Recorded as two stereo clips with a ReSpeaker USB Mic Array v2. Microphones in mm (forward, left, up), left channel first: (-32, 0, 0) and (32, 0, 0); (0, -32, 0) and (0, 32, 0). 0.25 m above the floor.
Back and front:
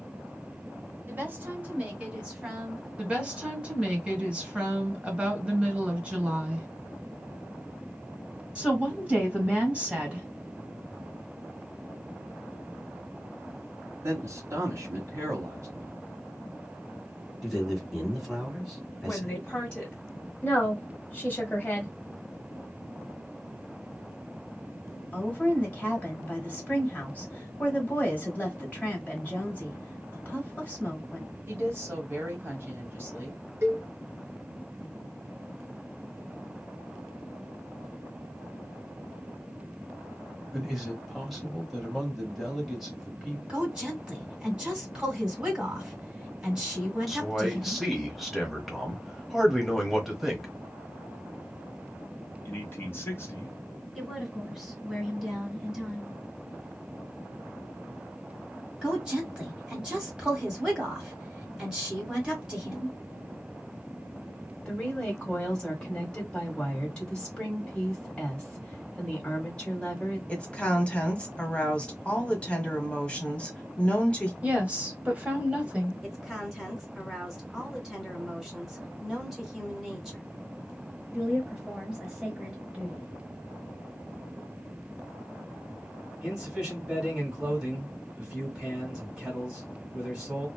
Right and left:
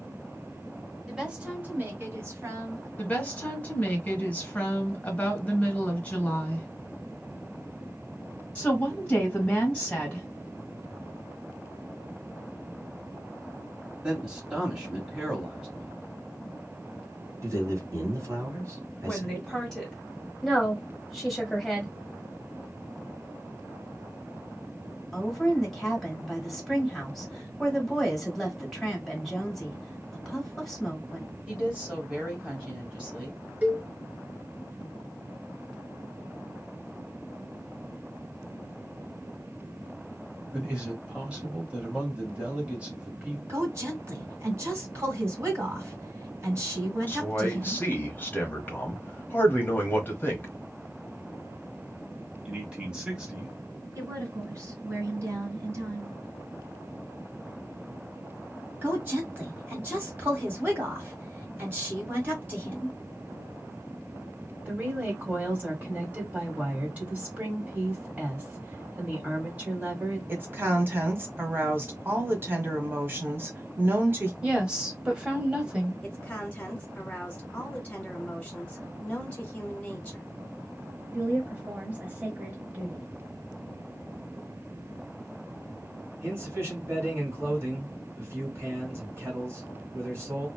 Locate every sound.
1.1 s a woman speaking: 15° left, 1.1 m; by 2.9 s 75° left, 1.7 m
3.0 s a woman speaking: 50° right, 1.3 m
8.6 s a woman speaking: 40° right, 1.5 m
14.0 s a man speaking: 15° left, 1.3 m
17.4 s a man speaking: 85° left, 1.8 m
19.0 s a woman speaking: 155° right, 1.5 m
20.4 s a woman speaking: 175° right, 1.2 m
25.1 s a woman speaking: 170° right, 1.4 m
31.5 s a woman speaking: 30° left, 1.9 m
33.6 s a cowbell: 30° left, 1.2 m
40.5 s a man speaking: 80° left, 1.1 m
43.5 s a woman speaking: 70° left, 1.9 m
47.1 s a man speaking: 90° right, 1.1 m
52.5 s a man speaking: 160° left, 1.7 m
54.0 s a woman speaking: 80° left, 1.8 m
58.8 s a woman speaking: 65° left, 1.7 m
64.7 s a woman speaking: 120° left, 1.4 m
70.3 s a woman speaking: 120° left, 1.1 m
74.4 s a woman speaking: 35° left, 1.0 m
76.0 s a woman speaking: 85° right, 1.0 m
81.1 s a woman speaking: 65° left, 1.0 m
86.2 s a man speaking: 75° left, 1.9 m